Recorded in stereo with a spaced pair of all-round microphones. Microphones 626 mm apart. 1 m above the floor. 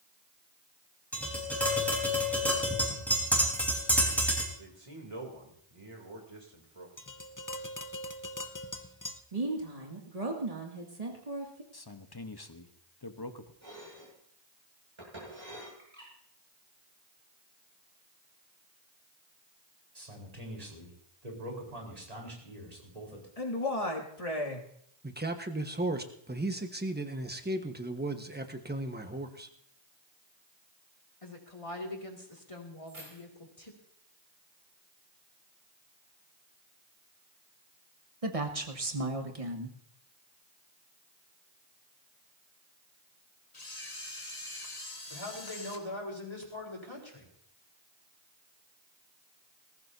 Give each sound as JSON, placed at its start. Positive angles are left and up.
{"t": 1.1, "sound": "tapping", "side_deg": 0, "distance_m": 4.0}
{"t": 4.6, "sound": "a man speaking", "side_deg": -55, "distance_m": 3.0}
{"t": 7.0, "sound": "tapping", "side_deg": 30, "distance_m": 0.9}
{"t": 9.3, "sound": "a woman speaking", "side_deg": -75, "distance_m": 2.5}
{"t": 11.7, "sound": "a man speaking", "side_deg": 35, "distance_m": 1.1}
{"t": 13.6, "sound": "dishes clattering", "side_deg": -45, "distance_m": 9.0}
{"t": 15.8, "sound": "a bird", "side_deg": -85, "distance_m": 7.0}
{"t": 19.9, "sound": "a man speaking", "side_deg": -85, "distance_m": 4.5}
{"t": 23.4, "sound": "a man speaking", "side_deg": 65, "distance_m": 2.5}
{"t": 25.0, "sound": "a man speaking", "side_deg": -15, "distance_m": 1.2}
{"t": 31.2, "sound": "a woman speaking", "side_deg": 60, "distance_m": 2.5}
{"t": 32.9, "sound": "keys jangling", "side_deg": -60, "distance_m": 6.5}
{"t": 38.2, "sound": "a woman speaking", "side_deg": -60, "distance_m": 1.5}
{"t": 43.5, "sound": "a camera shutter", "side_deg": 80, "distance_m": 1.6}
{"t": 45.1, "sound": "a man speaking", "side_deg": 45, "distance_m": 4.5}